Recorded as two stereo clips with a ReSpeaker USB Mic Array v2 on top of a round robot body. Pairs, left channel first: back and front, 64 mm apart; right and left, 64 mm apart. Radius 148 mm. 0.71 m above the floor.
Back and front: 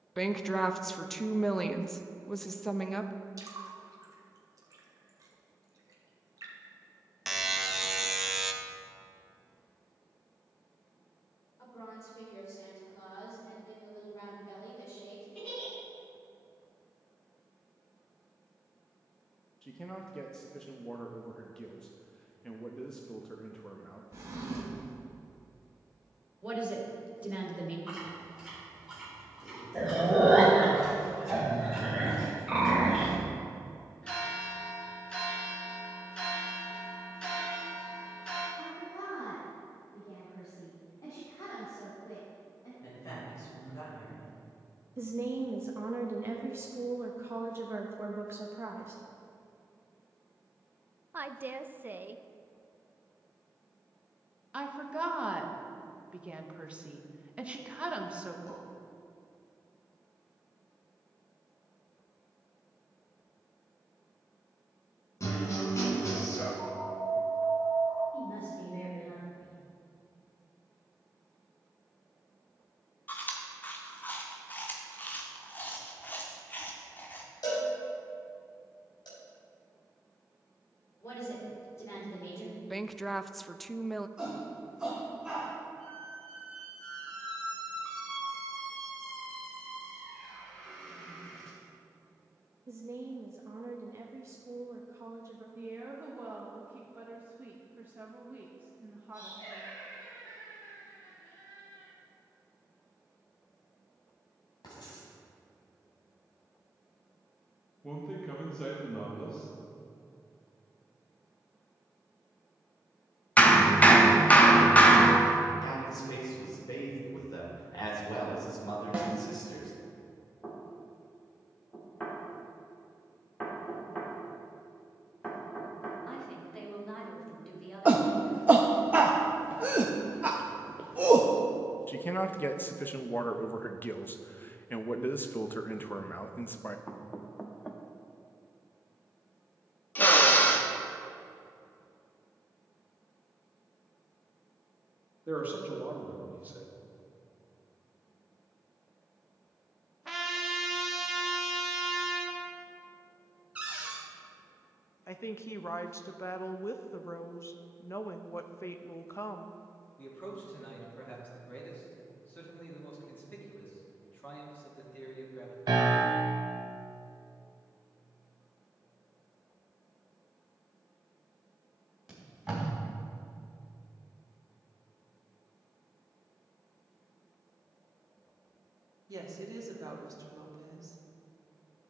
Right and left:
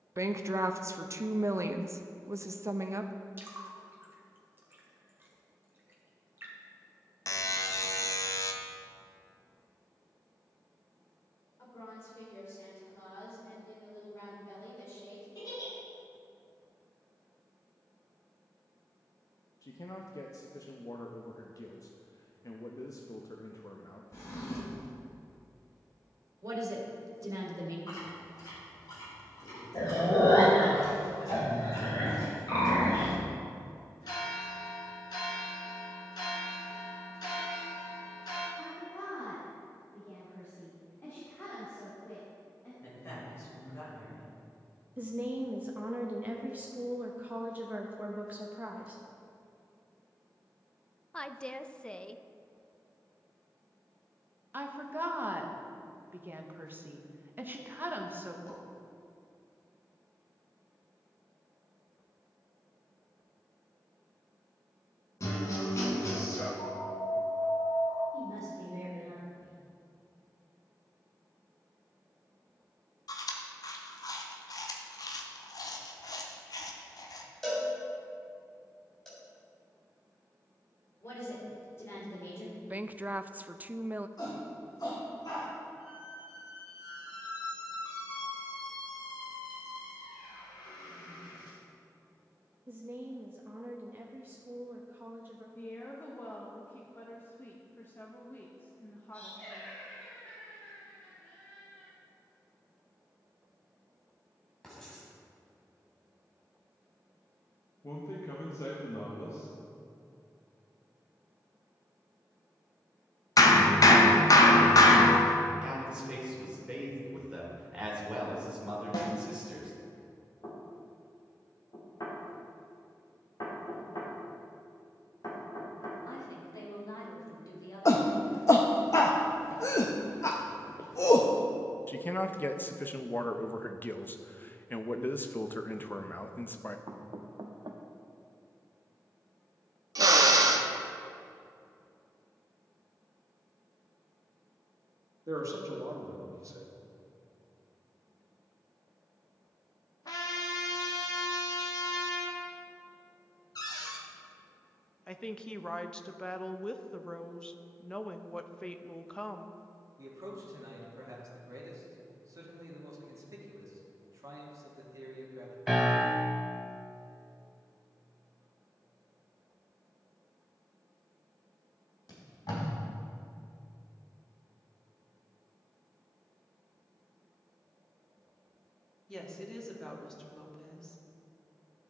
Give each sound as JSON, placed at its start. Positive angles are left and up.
{"t": 0.2, "sound": "a woman speaking", "azimuth_deg": 95, "distance_m": 0.7}
{"t": 3.4, "sound": "a splash", "azimuth_deg": 30, "distance_m": 1.3}
{"t": 7.3, "sound": "a buzzer", "azimuth_deg": -85, "distance_m": 0.9}
{"t": 11.6, "sound": "a woman speaking", "azimuth_deg": -140, "distance_m": 3.5}
{"t": 15.3, "sound": "a giggle", "azimuth_deg": -105, "distance_m": 4.0}
{"t": 19.6, "sound": "a man speaking", "azimuth_deg": -100, "distance_m": 0.7}
{"t": 24.1, "sound": "a drawer", "azimuth_deg": -45, "distance_m": 1.8}
{"t": 26.4, "sound": "a woman speaking", "azimuth_deg": 65, "distance_m": 2.0}
{"t": 27.9, "sound": "chewing", "azimuth_deg": -85, "distance_m": 4.0}
{"t": 34.0, "sound": "a bell", "azimuth_deg": -105, "distance_m": 1.6}
{"t": 38.6, "sound": "a woman speaking", "azimuth_deg": -150, "distance_m": 2.0}
{"t": 42.8, "sound": "a man speaking", "azimuth_deg": -140, "distance_m": 3.5}
{"t": 45.0, "sound": "a woman speaking", "azimuth_deg": 35, "distance_m": 1.0}
{"t": 51.1, "sound": "a woman speaking", "azimuth_deg": -25, "distance_m": 0.6}
{"t": 54.5, "sound": "a woman speaking", "azimuth_deg": 60, "distance_m": 1.1}
{"t": 58.5, "sound": "a pop", "azimuth_deg": -135, "distance_m": 2.5}
{"t": 65.2, "sound": "a guitar", "azimuth_deg": -135, "distance_m": 1.6}
{"t": 66.6, "sound": "an alarm", "azimuth_deg": -90, "distance_m": 3.0}
{"t": 68.1, "sound": "a woman speaking", "azimuth_deg": 115, "distance_m": 2.5}
{"t": 73.1, "sound": "chewing", "azimuth_deg": -115, "distance_m": 0.7}
{"t": 77.4, "sound": "a cowbell", "azimuth_deg": -175, "distance_m": 3.0}
{"t": 81.0, "sound": "a woman speaking", "azimuth_deg": -135, "distance_m": 3.5}
{"t": 82.7, "sound": "a woman speaking", "azimuth_deg": 95, "distance_m": 0.6}
{"t": 84.2, "sound": "a shout", "azimuth_deg": -80, "distance_m": 4.0}
{"t": 85.8, "sound": "a squeak", "azimuth_deg": -100, "distance_m": 0.9}
{"t": 92.7, "sound": "a woman speaking", "azimuth_deg": 35, "distance_m": 0.9}
{"t": 95.5, "sound": "a woman speaking", "azimuth_deg": -50, "distance_m": 1.1}
{"t": 99.1, "sound": "laughter", "azimuth_deg": -155, "distance_m": 3.0}
{"t": 104.6, "sound": "writing", "azimuth_deg": -170, "distance_m": 3.0}
{"t": 107.8, "sound": "a man speaking", "azimuth_deg": -105, "distance_m": 1.5}
{"t": 113.4, "sound": "hammering", "azimuth_deg": -110, "distance_m": 1.0}
{"t": 115.6, "sound": "a man speaking", "azimuth_deg": 165, "distance_m": 2.5}
{"t": 118.9, "sound": "a snare drum", "azimuth_deg": -70, "distance_m": 0.8}
{"t": 120.4, "sound": "knocking", "azimuth_deg": -110, "distance_m": 2.5}
{"t": 126.1, "sound": "a woman speaking", "azimuth_deg": -100, "distance_m": 2.5}
{"t": 127.8, "sound": "a shout", "azimuth_deg": -60, "distance_m": 0.8}
{"t": 131.9, "sound": "a man speaking", "azimuth_deg": -135, "distance_m": 0.8}
{"t": 136.9, "sound": "knocking", "azimuth_deg": 105, "distance_m": 0.7}
{"t": 139.9, "sound": "a drill", "azimuth_deg": 115, "distance_m": 0.7}
{"t": 145.3, "sound": "a man speaking", "azimuth_deg": 60, "distance_m": 1.6}
{"t": 150.1, "sound": "a trumpet", "azimuth_deg": -85, "distance_m": 1.2}
{"t": 153.6, "sound": "a cupboard door", "azimuth_deg": -70, "distance_m": 1.2}
{"t": 155.1, "sound": "a woman speaking", "azimuth_deg": -160, "distance_m": 0.7}
{"t": 160.0, "sound": "a man speaking", "azimuth_deg": 120, "distance_m": 1.8}
{"t": 165.7, "sound": "a piano", "azimuth_deg": 5, "distance_m": 1.2}
{"t": 172.1, "sound": "tape being pulled", "azimuth_deg": -85, "distance_m": 3.0}
{"t": 179.1, "sound": "a woman speaking", "azimuth_deg": -10, "distance_m": 1.6}